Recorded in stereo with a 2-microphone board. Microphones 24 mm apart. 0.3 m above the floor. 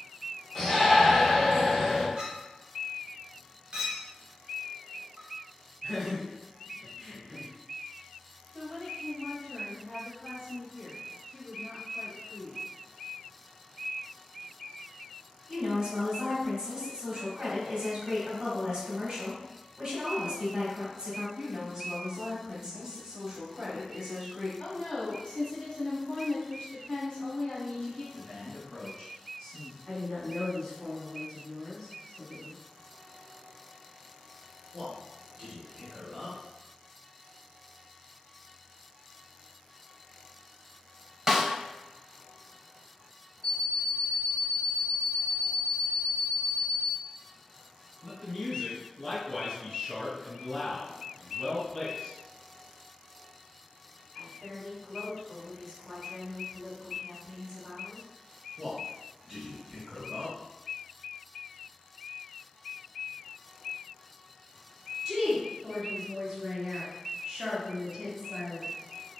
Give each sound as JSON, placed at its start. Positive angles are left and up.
{"t": 0.6, "sound": "a shout", "side_deg": 20, "distance_m": 1.2}
{"t": 2.2, "sound": "a clink", "side_deg": -45, "distance_m": 0.9}
{"t": 5.8, "sound": "laughter", "side_deg": -20, "distance_m": 1.7}
{"t": 8.5, "sound": "a woman speaking", "side_deg": 0, "distance_m": 1.0}
{"t": 15.5, "sound": "a woman speaking", "side_deg": -40, "distance_m": 1.3}
{"t": 21.4, "sound": "a woman speaking", "side_deg": -30, "distance_m": 1.1}
{"t": 24.6, "sound": "a woman speaking", "side_deg": 55, "distance_m": 1.4}
{"t": 28.1, "sound": "a man speaking", "side_deg": 20, "distance_m": 1.3}
{"t": 29.9, "sound": "a woman speaking", "side_deg": 5, "distance_m": 1.3}
{"t": 34.7, "sound": "a man speaking", "side_deg": -20, "distance_m": 1.1}
{"t": 41.3, "sound": "a snare drum", "side_deg": -15, "distance_m": 0.7}
{"t": 43.4, "sound": "an alarm clock", "side_deg": 35, "distance_m": 0.9}
{"t": 48.0, "sound": "a man speaking", "side_deg": 15, "distance_m": 1.5}
{"t": 54.1, "sound": "a woman speaking", "side_deg": 15, "distance_m": 1.3}
{"t": 58.6, "sound": "a man speaking", "side_deg": -20, "distance_m": 1.7}
{"t": 65.0, "sound": "a woman speaking", "side_deg": -20, "distance_m": 1.9}